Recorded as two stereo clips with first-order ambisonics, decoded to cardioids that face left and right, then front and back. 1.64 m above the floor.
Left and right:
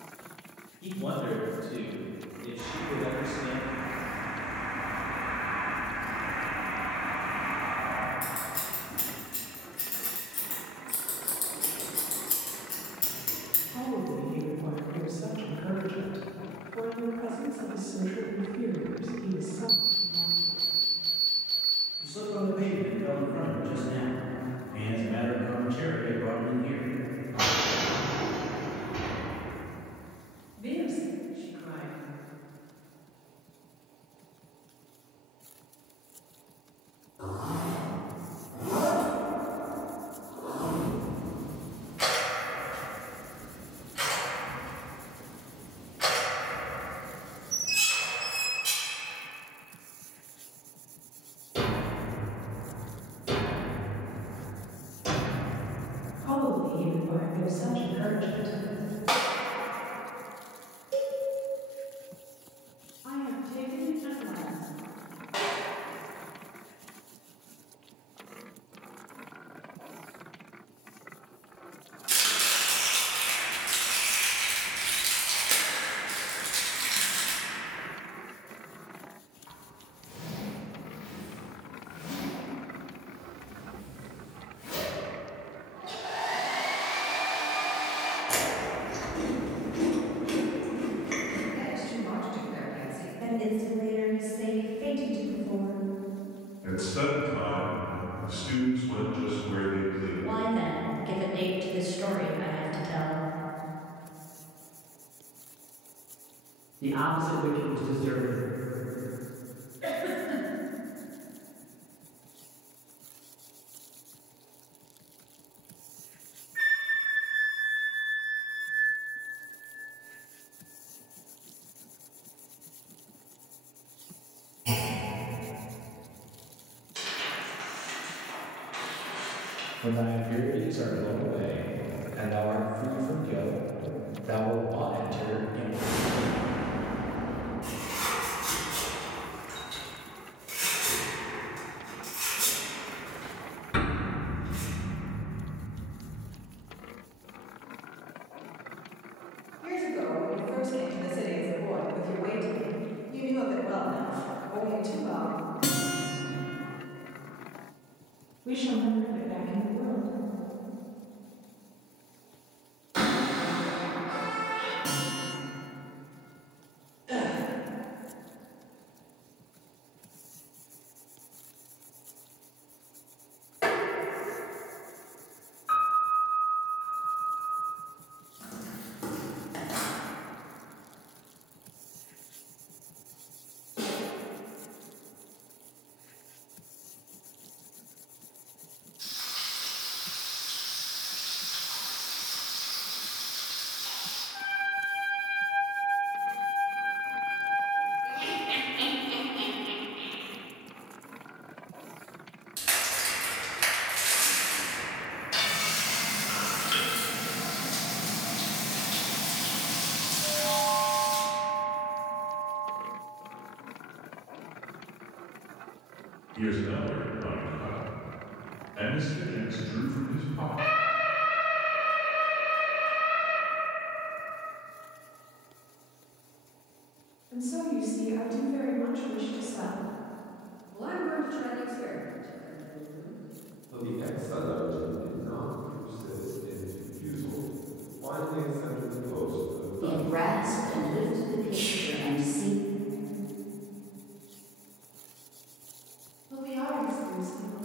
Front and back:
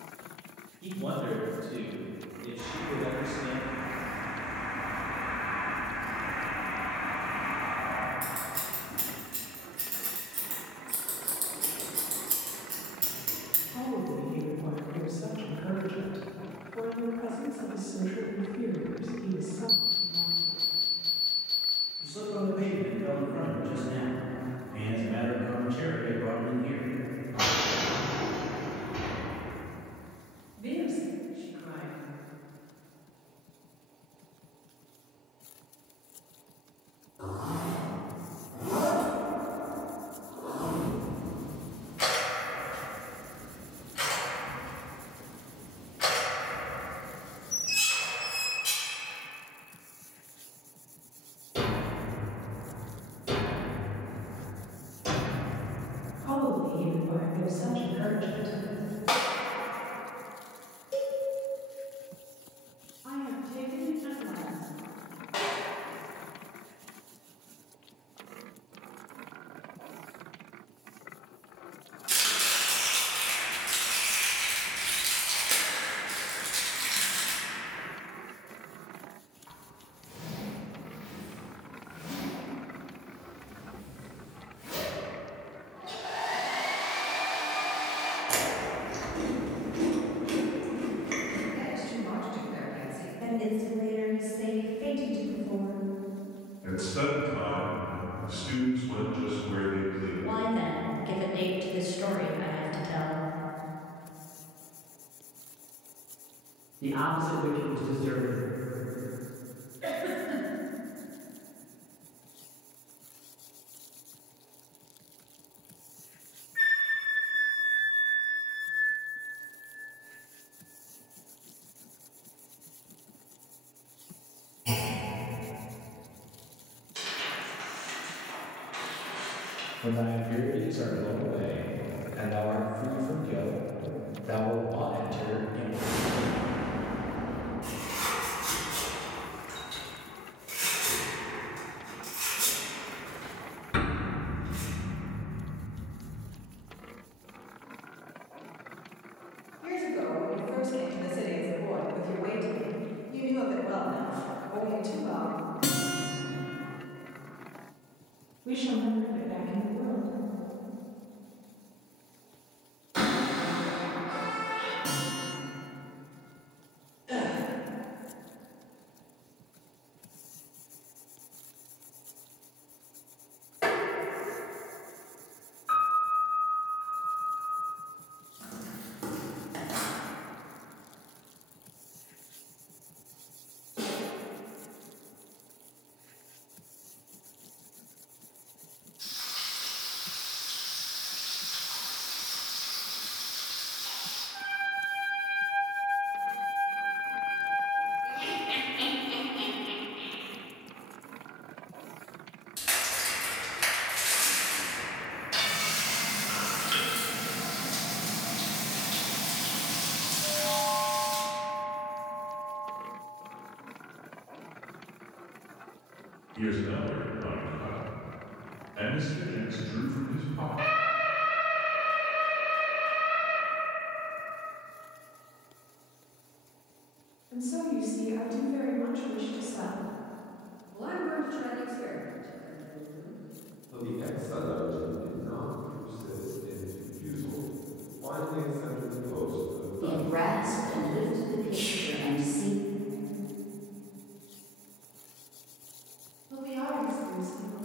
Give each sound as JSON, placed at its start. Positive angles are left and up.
{"t": 0.8, "sound": "a man speaking", "azimuth_deg": 135, "distance_m": 0.8}
{"t": 2.6, "sound": "a bird", "azimuth_deg": -125, "distance_m": 1.3}
{"t": 8.2, "sound": "scissors", "azimuth_deg": 140, "distance_m": 0.6}
{"t": 13.7, "sound": "a woman speaking", "azimuth_deg": -70, "distance_m": 0.8}
{"t": 19.7, "sound": "an alarm", "azimuth_deg": -135, "distance_m": 1.4}
{"t": 22.0, "sound": "a man speaking", "azimuth_deg": 110, "distance_m": 1.3}
{"t": 27.3, "sound": "breaking glass", "azimuth_deg": -110, "distance_m": 2.0}
{"t": 30.6, "sound": "a woman speaking", "azimuth_deg": -150, "distance_m": 1.6}
{"t": 37.2, "sound": "a zipper", "azimuth_deg": 65, "distance_m": 0.9}
{"t": 40.6, "sound": "a camera shutter", "azimuth_deg": -5, "distance_m": 1.0}
{"t": 47.5, "sound": "dishes clattering", "azimuth_deg": -40, "distance_m": 1.0}
{"t": 51.5, "sound": "a thud", "azimuth_deg": -150, "distance_m": 2.0}
{"t": 56.2, "sound": "a woman speaking", "azimuth_deg": 120, "distance_m": 1.3}
{"t": 59.1, "sound": "a snare drum", "azimuth_deg": 5, "distance_m": 0.7}
{"t": 60.9, "sound": "a cowbell", "azimuth_deg": -55, "distance_m": 0.6}
{"t": 63.0, "sound": "a woman speaking", "azimuth_deg": 110, "distance_m": 0.8}
{"t": 65.3, "sound": "a snare drum", "azimuth_deg": 35, "distance_m": 0.6}
{"t": 72.1, "sound": "chopping", "azimuth_deg": -125, "distance_m": 0.6}
{"t": 79.5, "sound": "a zipper", "azimuth_deg": 85, "distance_m": 0.7}
{"t": 85.8, "sound": "a hair dryer", "azimuth_deg": -120, "distance_m": 1.8}
{"t": 88.3, "sound": "chewing", "azimuth_deg": 180, "distance_m": 0.5}
{"t": 91.5, "sound": "a woman speaking", "azimuth_deg": 145, "distance_m": 1.0}
{"t": 93.2, "sound": "a woman speaking", "azimuth_deg": -110, "distance_m": 1.3}
{"t": 96.6, "sound": "a man speaking", "azimuth_deg": 120, "distance_m": 1.2}
{"t": 100.2, "sound": "a woman speaking", "azimuth_deg": -10, "distance_m": 0.5}
{"t": 106.8, "sound": "a man speaking", "azimuth_deg": -135, "distance_m": 0.8}
{"t": 109.8, "sound": "a giggle", "azimuth_deg": -165, "distance_m": 1.7}
{"t": 116.5, "sound": "a flute", "azimuth_deg": -100, "distance_m": 1.5}
{"t": 124.7, "sound": "a clunk", "azimuth_deg": -110, "distance_m": 1.7}
{"t": 127.0, "sound": "tearing paper", "azimuth_deg": -145, "distance_m": 1.0}
{"t": 129.8, "sound": "a man speaking", "azimuth_deg": -60, "distance_m": 0.7}
{"t": 135.7, "sound": "a whoosh", "azimuth_deg": 100, "distance_m": 0.6}
{"t": 137.6, "sound": "tearing paper", "azimuth_deg": -160, "distance_m": 1.1}
{"t": 143.7, "sound": "an explosion", "azimuth_deg": 30, "distance_m": 1.7}
{"t": 149.6, "sound": "a woman speaking", "azimuth_deg": 20, "distance_m": 0.6}
{"t": 155.6, "sound": "a guitar", "azimuth_deg": 50, "distance_m": 0.7}
{"t": 158.4, "sound": "a woman speaking", "azimuth_deg": -155, "distance_m": 0.7}
{"t": 162.9, "sound": "a cupboard door", "azimuth_deg": -125, "distance_m": 1.4}
{"t": 164.8, "sound": "a guitar", "azimuth_deg": -160, "distance_m": 0.8}
{"t": 167.1, "sound": "a gasp", "azimuth_deg": -80, "distance_m": 0.9}
{"t": 173.6, "sound": "tapping", "azimuth_deg": 75, "distance_m": 1.4}
{"t": 175.7, "sound": "a piano", "azimuth_deg": 110, "distance_m": 1.9}
{"t": 178.4, "sound": "writing", "azimuth_deg": 155, "distance_m": 0.6}
{"t": 183.8, "sound": "a snare drum", "azimuth_deg": 95, "distance_m": 1.1}
{"t": 189.0, "sound": "frying", "azimuth_deg": -100, "distance_m": 1.5}
{"t": 194.3, "sound": "a trumpet", "azimuth_deg": 105, "distance_m": 1.9}
{"t": 198.1, "sound": "laughter", "azimuth_deg": -75, "distance_m": 0.7}
{"t": 202.6, "sound": "a crack", "azimuth_deg": -95, "distance_m": 1.3}
{"t": 205.3, "sound": "frying", "azimuth_deg": 135, "distance_m": 0.9}
{"t": 210.2, "sound": "a chime", "azimuth_deg": -70, "distance_m": 0.5}
{"t": 216.3, "sound": "a man speaking", "azimuth_deg": -160, "distance_m": 1.4}
{"t": 220.6, "sound": "a scream", "azimuth_deg": 115, "distance_m": 1.1}
{"t": 227.3, "sound": "a woman speaking", "azimuth_deg": 25, "distance_m": 0.6}
{"t": 230.7, "sound": "a woman speaking", "azimuth_deg": -145, "distance_m": 1.3}
{"t": 233.7, "sound": "a man speaking", "azimuth_deg": -85, "distance_m": 1.0}
{"t": 239.8, "sound": "a woman speaking", "azimuth_deg": -165, "distance_m": 0.8}
{"t": 241.5, "sound": "whispering", "azimuth_deg": -100, "distance_m": 0.6}
{"t": 246.3, "sound": "a woman speaking", "azimuth_deg": -165, "distance_m": 1.0}